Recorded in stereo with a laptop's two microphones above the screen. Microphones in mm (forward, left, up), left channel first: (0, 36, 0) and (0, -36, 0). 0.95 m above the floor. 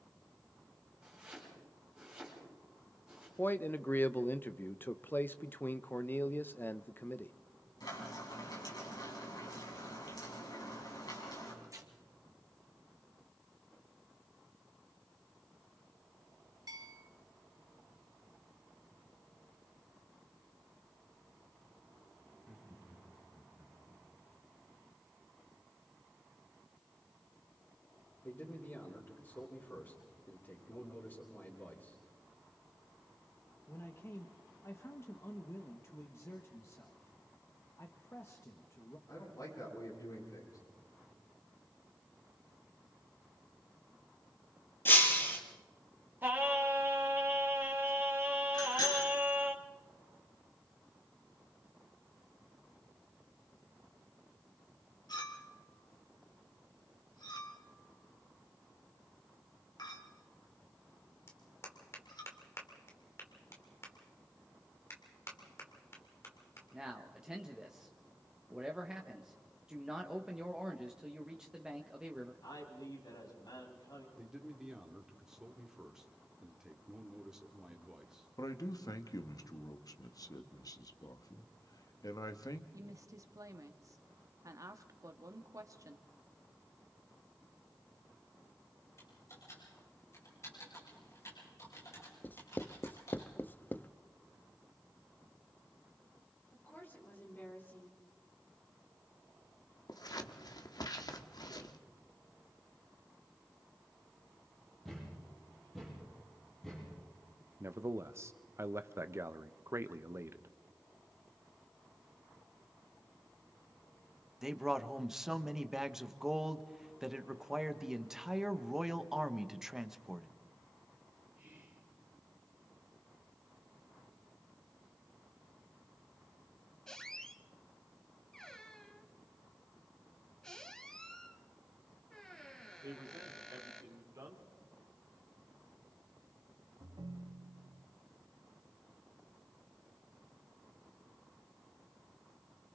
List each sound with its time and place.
1.0 s chopping: 15° right (ahead or behind), 6.5 m
3.4 s a man speaking: 30° left (ahead or behind), 0.5 m
7.8 s frying: 70° left (ahead or behind), 5.5 m
11.6 s tearing paper: 50° right (ahead or behind), 1.9 m
16.7 s a bell: 55° right (ahead or behind), 1.1 m
22.3 s laughter: 10° right (ahead or behind), 4.5 m
28.2 s a man speaking: 30° left (ahead or behind), 3.5 m
33.7 s a man speaking: 40° left (ahead or behind), 1.0 m
39.1 s a man speaking: 55° left (ahead or behind), 9 m
44.9 s breaking glass: 30° left (ahead or behind), 2.5 m
46.2 s singing: 30° right (ahead or behind), 2.5 m
48.5 s a bicycle bell: 70° left (ahead or behind), 8.5 m
55.1 s a clink: 70° left (ahead or behind), 2.5 m
61.3 s a clap: 40° left (ahead or behind), 2.5 m
66.7 s a man speaking: 10° right (ahead or behind), 1.2 m
72.4 s a man speaking: 75° left (ahead or behind), 6.5 m
74.2 s a man speaking: 10° right (ahead or behind), 2 m
78.4 s a man speaking: 55° left (ahead or behind), 1.4 m
82.7 s a woman speaking: 50° right (ahead or behind), 1.7 m
89.0 s typing on a keyboard: 40° left (ahead or behind), 5.5 m
92.2 s writing: 25° left (ahead or behind), 0.6 m
96.5 s a woman speaking: 30° left (ahead or behind), 3 m
99.9 s scissors: 65° left (ahead or behind), 1.3 m
104.8 s a thud: centre (ahead or behind), 7.5 m
107.6 s a man speaking: 40° right (ahead or behind), 0.8 m
114.4 s a man speaking: 5° right (ahead or behind), 1.1 m
121.4 s whispering: 25° right (ahead or behind), 2.5 m
126.9 s a squeak: 10° left (ahead or behind), 1.4 m
132.8 s a man speaking: 50° right (ahead or behind), 3 m
136.8 s a ringtone: 65° right (ahead or behind), 0.7 m